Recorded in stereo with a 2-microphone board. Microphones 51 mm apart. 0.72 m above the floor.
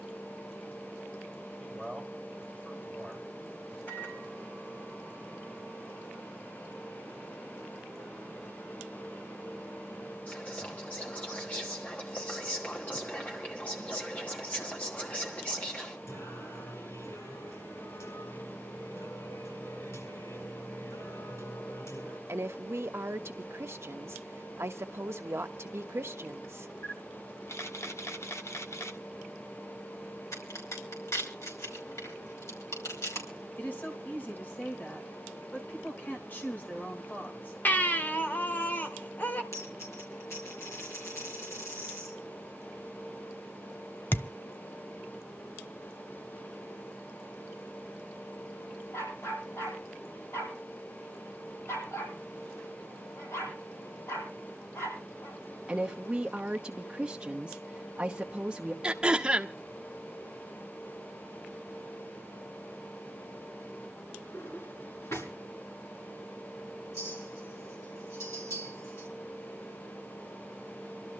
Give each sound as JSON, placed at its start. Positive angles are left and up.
{"t": 1.6, "sound": "a man speaking", "side_deg": 25, "distance_m": 3.0}
{"t": 3.9, "sound": "a microwave", "side_deg": 40, "distance_m": 4.5}
{"t": 10.3, "sound": "whispering", "side_deg": 30, "distance_m": 0.9}
{"t": 16.1, "sound": "singing", "side_deg": 75, "distance_m": 7.5}
{"t": 22.3, "sound": "a woman speaking", "side_deg": -60, "distance_m": 1.1}
{"t": 26.8, "sound": "a camera shutter", "side_deg": 65, "distance_m": 1.4}
{"t": 30.3, "sound": "a crack", "side_deg": 80, "distance_m": 5.0}
{"t": 33.6, "sound": "a woman speaking", "side_deg": 35, "distance_m": 3.0}
{"t": 37.6, "sound": "a baby crying", "side_deg": 35, "distance_m": 1.2}
{"t": 39.5, "sound": "a dropped coin", "side_deg": 70, "distance_m": 7.0}
{"t": 44.1, "sound": "a thud", "side_deg": 45, "distance_m": 0.5}
{"t": 48.9, "sound": "a dog barking", "side_deg": 80, "distance_m": 7.0}
{"t": 55.7, "sound": "a woman speaking", "side_deg": -20, "distance_m": 1.0}
{"t": 58.8, "sound": "throat clearing", "side_deg": -15, "distance_m": 1.1}
{"t": 64.3, "sound": "a drawer", "side_deg": 85, "distance_m": 5.5}
{"t": 66.9, "sound": "a clink", "side_deg": 70, "distance_m": 5.0}